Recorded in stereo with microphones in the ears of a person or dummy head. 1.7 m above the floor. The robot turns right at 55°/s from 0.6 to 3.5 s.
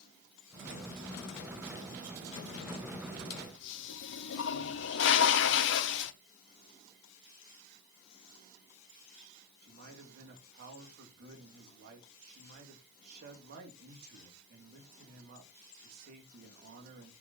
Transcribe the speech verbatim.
She might have been a power for good in his life. She might have shed light into it and lifted him up to safety and honor and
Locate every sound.
3.3 s a toilet flushing: 60° left (ahead or behind), 1.0 m; by 6.1 s 70° left (ahead or behind), 1.0 m
9.6 s a man speaking: 55° right (ahead or behind), 3 m